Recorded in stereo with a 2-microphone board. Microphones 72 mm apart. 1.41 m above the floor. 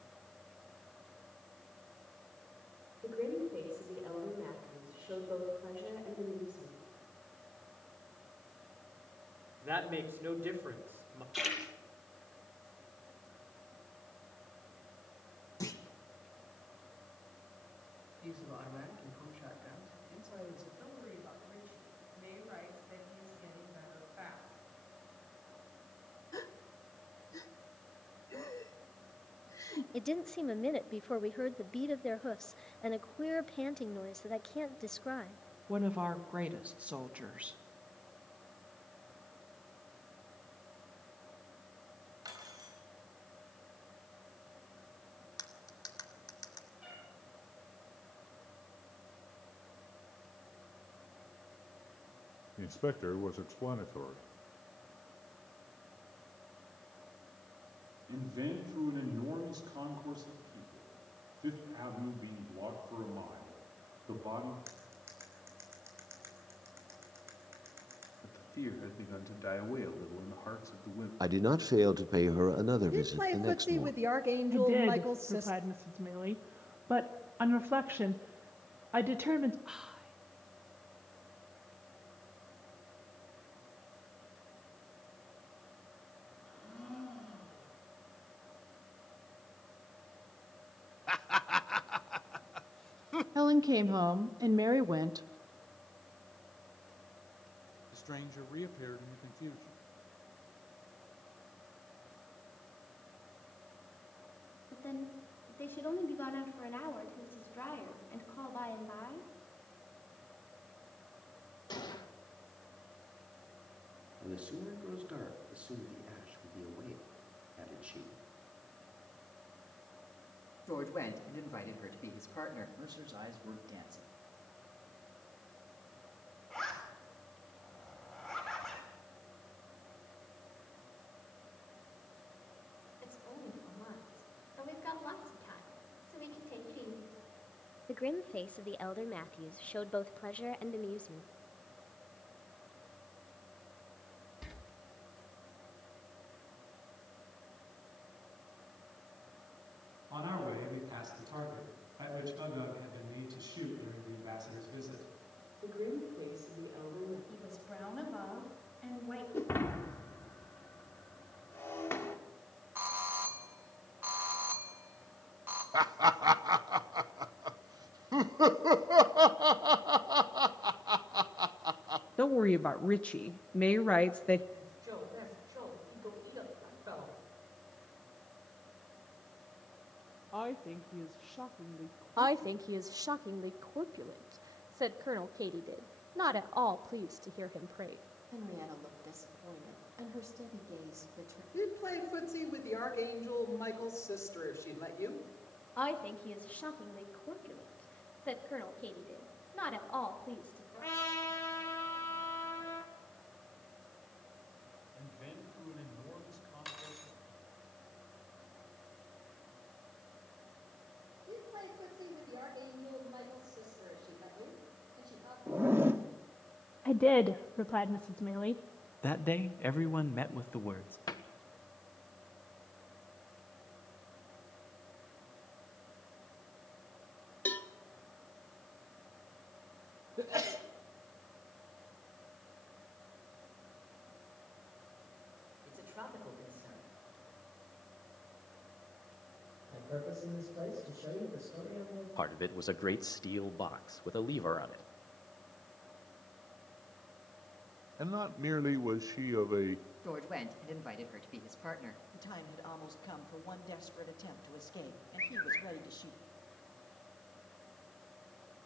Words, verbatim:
The grinning face of the elder Matthews showed both pleasure and amusement. That makes no difference. Diesel automatic and home shotguns. Inside is a don't worry about Richie. May writes that he is getting better fast. It didn't seem a minute before we heard the beat of their hoofs and a queer panting noise that I can't describe. One of our greatest soldiers. The inspector was explanatory. And then through an enormous concourse of people, Fifth Avenue being blocked for a mile, the body... But the fear had begun to die away a little in the hearts of the women. I did not fail to pay her another you visit the next morning. With the Archangel I did, Michael replied Missus Millie. But on reflection, I determined... Helen came home, and Mary went. The stranger reappeared in the confusion. But then, they should only be gone out for an hour to Missus Dryer's and call by and by. And the sooner it grows dark, the sooner the ash will be awake, added she. George went and invited her to be his partner. Mercer's eyes were dancing. It's only four months, but we've got lots of time, so we can take it easy. The grim face of the elder Matthews showed both pleasure and amusement. On our way, we passed the target, at which Uggug had been made to shoot during the ambassador's visit. The grim face of the elder he was brown above and white below. Don't worry about Richie. May writes that Joe, that's Joe. He don't eat up that fellow. I think he is shockingly I think he is shockingly corpulent, said Colonel Katydid, not at all pleased to hear him praise. Henrietta looked disappointed, and her steady gaze returned. You'd play footsie with the Archangel Michael's sister if she'd let you. I think he is shockingly corpulent, said Colonel Katydid, not at all pleased to hear him. And then through an enormous concourse of You'd play footsie with the Archangel Michael's sister if she'd let you, and she thought I did, replied Missus Millie. That day, everyone met with the words, It's a tropical concern. My purpose in this place is to show you the story of my... Part of it was a great steel box with a lever on it. And not merely was she of a... George went and invited her to be his partner. The time had almost come for one desperate attempt to escape, and he was ready to shoot.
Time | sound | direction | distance
3.0 | a woman speaking | 20° right (ahead or behind) | 4.5 m
9.6 | a woman speaking | 30° right (ahead or behind) | 3.5 m
11.3 | a splash | 5° right (ahead or behind) | 9 m
15.6 | a clunk | 50° left (ahead or behind) | 1.7 m
18.2 | a man speaking | 15° right (ahead or behind) | 6.5 m
20.8 | a woman speaking | 25° right (ahead or behind) | 9 m
26.3 | a gasp | 50° left (ahead or behind) | 1.0 m
29.9 | a woman speaking | 5° left (ahead or behind) | 0.5 m
35.7 | a woman speaking | 20° right (ahead or behind) | 1.6 m
42.2 | cutlery clinking | 65° right (ahead or behind) | 5 m
45.4 | cutlery clinking | 70° left (ahead or behind) | 2 m
46.8 | a cat meowing | 15° right (ahead or behind) | 8.5 m
52.6 | a man speaking | 45° left (ahead or behind) | 0.7 m
58.1 | a man speaking | 90° right | 3 m
64.7 | cutlery clinking | 40° right (ahead or behind) | 5 m
68.2 | a man speaking | 50° left (ahead or behind) | 3 m
71.2 | a man speaking | 65° right (ahead or behind) | 0.6 m
72.9 | a woman speaking | 35° right (ahead or behind) | 0.8 m
74.5 | a woman speaking | 35° right (ahead or behind) | 0.9 m
79.7 | whispering | 10° right (ahead or behind) | 0.6 m
86.4 | a blender | 5° left (ahead or behind) | 9.5 m
91.1 | laughter | 5° left (ahead or behind) | 0.7 m
93.3 | a woman speaking | 60° right (ahead or behind) | 0.8 m
97.9 | a man speaking | 55° left (ahead or behind) | 1.3 m
104.7 | a woman speaking | 30° left (ahead or behind) | 4 m
111.7 | a gunshot | 75° left (ahead or behind) | 1.5 m
114.2 | a man speaking | 20° right (ahead or behind) | 3 m
120.7 | a woman speaking | 40° left (ahead or behind) | 3 m
122.8 | a man speaking | 80° right | 3 m
126.5 | a zipper | 5° left (ahead or behind) | 9.5 m
133.0 | a woman speaking | 25° left (ahead or behind) | 5.5 m
137.9 | a woman speaking | 20° left (ahead or behind) | 0.8 m
144.4 | a door slam | 5° right (ahead or behind) | 2.5 m
150.1 | a man speaking | 70° right (ahead or behind) | 10 m
155.6 | a woman speaking | 65° right (ahead or behind) | 4.5 m
157.3 | a woman speaking | centre (ahead or behind) | 9 m
159.3 | breaking glass | 35° left (ahead or behind) | 2.0 m
162.8 | a doorbell | 30° right (ahead or behind) | 2 m
165.7 | laughter | 65° right (ahead or behind) | 0.8 m
172.2 | a woman speaking | 20° left (ahead or behind) | 0.7 m
174.5 | a man speaking | 60° right (ahead or behind) | 5.5 m
180.3 | a woman speaking | centre (ahead or behind) | 0.8 m
182.2 | a woman speaking | 55° right (ahead or behind) | 0.8 m
188.3 | a woman speaking | 45° right (ahead or behind) | 3 m
191.5 | a woman speaking | 45° left (ahead or behind) | 4 m
195.8 | a woman speaking | 20° left (ahead or behind) | 2.5 m
200.7 | a trumpet | 35° left (ahead or behind) | 3.5 m
204.9 | a man speaking | 5° left (ahead or behind) | 5.5 m
206.7 | cutlery clinking | centre (ahead or behind) | 3 m
211.3 | a woman speaking | 85° right | 4 m
215.5 | a zipper | 35° right (ahead or behind) | 1.0 m
216.8 | a woman speaking | 20° left (ahead or behind) | 0.6 m
219.0 | a man speaking | 30° left (ahead or behind) | 1.2 m
221.1 | a cupboard door | 65° left (ahead or behind) | 1.3 m
227.4 | a cowbell | 25° left (ahead or behind) | 1.0 m
230.2 | a sneeze | 50° right (ahead or behind) | 2.5 m
235.7 | a man speaking | 25° right (ahead or behind) | 6.5 m
239.7 | a man speaking | 45° right (ahead or behind) | 5.5 m
242.2 | a man speaking | 60° left (ahead or behind) | 0.9 m
248.0 | a man speaking | 55° right (ahead or behind) | 0.6 m
250.0 | a woman speaking | 5° right (ahead or behind) | 2 m
252.1 | a man speaking | 75° left (ahead or behind) | 2.5 m
255.2 | a bird | 40° left (ahead or behind) | 1.0 m